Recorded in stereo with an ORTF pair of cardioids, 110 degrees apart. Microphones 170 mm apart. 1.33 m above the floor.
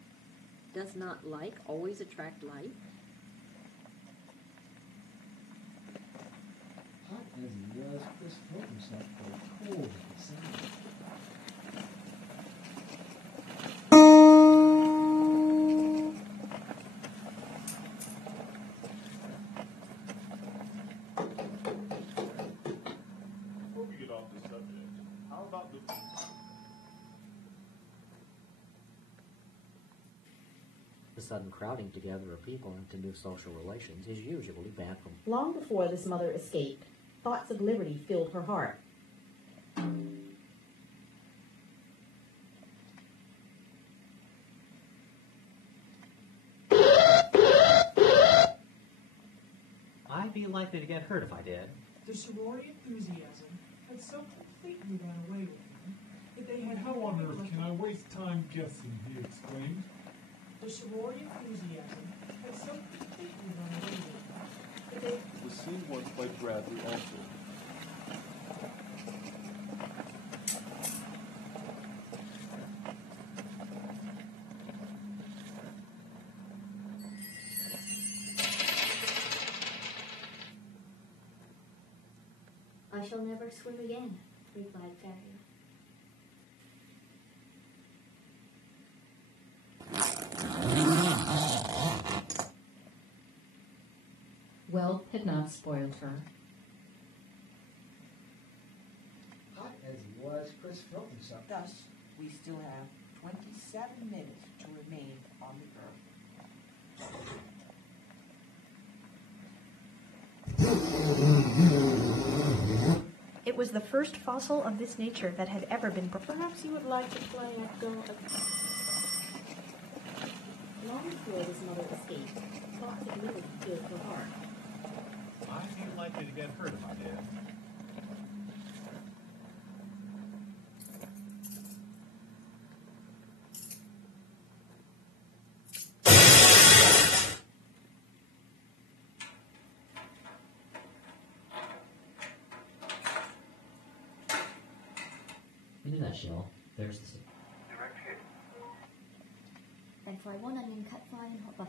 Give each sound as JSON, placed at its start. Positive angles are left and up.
{"t": 0.7, "sound": "a woman speaking", "azimuth_deg": 0, "distance_m": 0.9}
{"t": 7.0, "sound": "a man speaking", "azimuth_deg": 35, "distance_m": 6.0}
{"t": 13.9, "sound": "a guitar", "azimuth_deg": 15, "distance_m": 0.5}
{"t": 17.7, "sound": "a camera shutter", "azimuth_deg": 50, "distance_m": 2.5}
{"t": 21.2, "sound": "running footsteps", "azimuth_deg": 40, "distance_m": 4.5}
{"t": 23.6, "sound": "a man speaking", "azimuth_deg": 70, "distance_m": 3.0}
{"t": 25.9, "sound": "a doorbell", "azimuth_deg": 45, "distance_m": 5.0}
{"t": 31.2, "sound": "a man speaking", "azimuth_deg": 25, "distance_m": 1.4}
{"t": 35.3, "sound": "a woman speaking", "azimuth_deg": 35, "distance_m": 2.0}
{"t": 39.8, "sound": "a snare drum", "azimuth_deg": 55, "distance_m": 4.0}
{"t": 46.7, "sound": "an alarm", "azimuth_deg": 70, "distance_m": 0.5}
{"t": 50.1, "sound": "a man speaking", "azimuth_deg": 70, "distance_m": 1.4}
{"t": 52.1, "sound": "a woman speaking", "azimuth_deg": 50, "distance_m": 7.5}
{"t": 56.6, "sound": "a man speaking", "azimuth_deg": 40, "distance_m": 6.0}
{"t": 60.6, "sound": "a woman speaking", "azimuth_deg": 35, "distance_m": 3.0}
{"t": 65.3, "sound": "a man speaking", "azimuth_deg": 30, "distance_m": 1.1}
{"t": 70.5, "sound": "a camera shutter", "azimuth_deg": 40, "distance_m": 3.0}
{"t": 77.0, "sound": "a chime", "azimuth_deg": 40, "distance_m": 8.0}
{"t": 78.4, "sound": "a rattle", "azimuth_deg": 60, "distance_m": 1.9}
{"t": 82.9, "sound": "a woman speaking", "azimuth_deg": 50, "distance_m": 3.5}
{"t": 89.8, "sound": "a zipper", "azimuth_deg": -25, "distance_m": 0.6}
{"t": 94.7, "sound": "a woman speaking", "azimuth_deg": 50, "distance_m": 1.9}
{"t": 99.5, "sound": "a man speaking", "azimuth_deg": 45, "distance_m": 5.5}
{"t": 101.5, "sound": "a woman speaking", "azimuth_deg": 70, "distance_m": 3.5}
{"t": 107.0, "sound": "tearing paper", "azimuth_deg": 30, "distance_m": 4.0}
{"t": 110.5, "sound": "a zipper", "azimuth_deg": 25, "distance_m": 3.5}
{"t": 113.5, "sound": "a woman speaking", "azimuth_deg": -10, "distance_m": 1.1}
{"t": 116.3, "sound": "a woman speaking", "azimuth_deg": 25, "distance_m": 1.5}
{"t": 118.3, "sound": "a phone ringing", "azimuth_deg": 5, "distance_m": 0.9}
{"t": 120.8, "sound": "a woman speaking", "azimuth_deg": 30, "distance_m": 5.5}
{"t": 125.5, "sound": "a man speaking", "azimuth_deg": 50, "distance_m": 2.5}
{"t": 130.8, "sound": "keys jangling", "azimuth_deg": 50, "distance_m": 2.0}
{"t": 136.1, "sound": "breaking glass", "azimuth_deg": 45, "distance_m": 4.0}
{"t": 139.2, "sound": "scissors", "azimuth_deg": 65, "distance_m": 1.6}
{"t": 145.8, "sound": "a man speaking", "azimuth_deg": 45, "distance_m": 5.5}
{"t": 147.3, "sound": "a man speaking", "azimuth_deg": 55, "distance_m": 3.5}
{"t": 150.1, "sound": "a woman speaking", "azimuth_deg": 25, "distance_m": 1.2}